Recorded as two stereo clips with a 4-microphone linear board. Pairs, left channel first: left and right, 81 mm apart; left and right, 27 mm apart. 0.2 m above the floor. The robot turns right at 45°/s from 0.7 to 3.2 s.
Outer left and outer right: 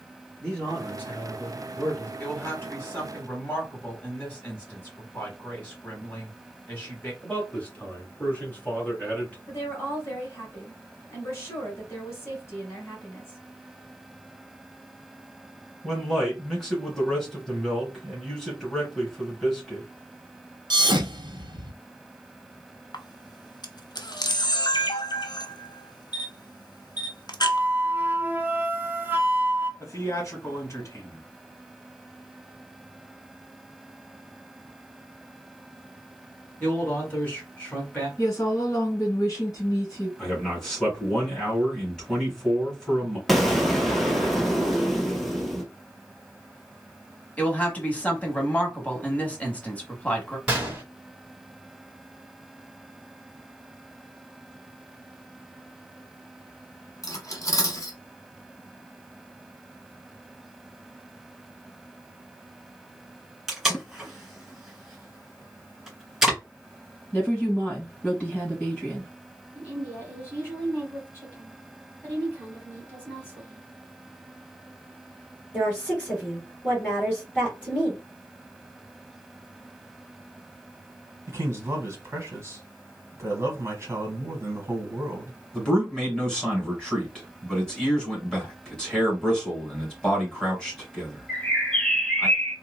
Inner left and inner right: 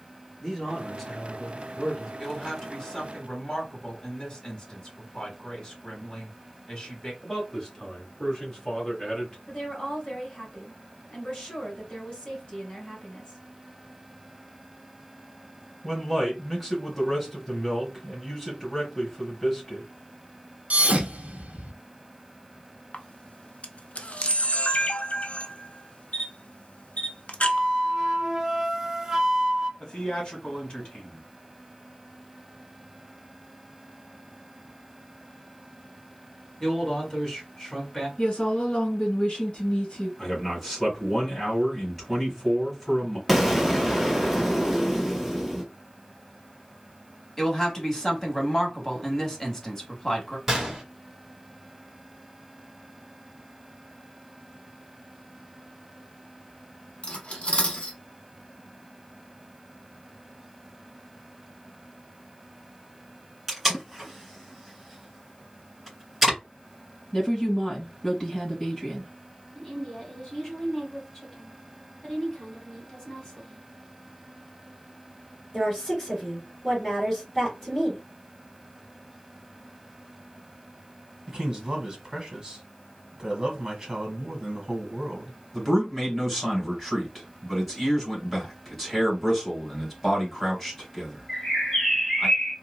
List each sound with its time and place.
0.4 s a man speaking: 15° left (ahead or behind), 1.5 m; by 2.1 s 25° left (ahead or behind), 1.5 m
2.2 s a woman speaking: 15° left (ahead or behind), 1.2 m; by 7.1 s 25° left (ahead or behind), 1.2 m
7.2 s a man speaking: 20° left (ahead or behind), 1.7 m
9.5 s a woman speaking: 35° left (ahead or behind), 2 m
15.8 s a man speaking: 5° left (ahead or behind), 2 m
20.7 s a thud: 65° right (ahead or behind), 0.7 m
22.9 s a camera shutter: 60° left (ahead or behind), 0.5 m
27.4 s a flute: 25° right (ahead or behind), 0.7 m
29.8 s a man speaking: 35° left (ahead or behind), 1.8 m
36.6 s a man speaking: 20° left (ahead or behind), 1.8 m
38.2 s a woman speaking: 45° left (ahead or behind), 1.9 m
40.2 s a man speaking: 10° left (ahead or behind), 2.5 m
43.3 s an explosion: centre (ahead or behind), 0.9 m
47.4 s a woman speaking: 20° left (ahead or behind), 1.0 m
50.5 s a gunshot: 15° right (ahead or behind), 1.5 m
57.0 s cutlery clinking: 45° left (ahead or behind), 0.9 m
63.5 s tape being pulled: centre (ahead or behind), 2.5 m
67.1 s a woman speaking: 20° left (ahead or behind), 3 m
69.5 s a woman speaking: 25° left (ahead or behind), 2.5 m
75.5 s a woman speaking: 15° left (ahead or behind), 2.5 m
81.3 s a man speaking: 30° right (ahead or behind), 1.8 m
85.5 s a man speaking: 10° left (ahead or behind), 2.5 m
91.3 s a bird: 10° left (ahead or behind), 1.8 m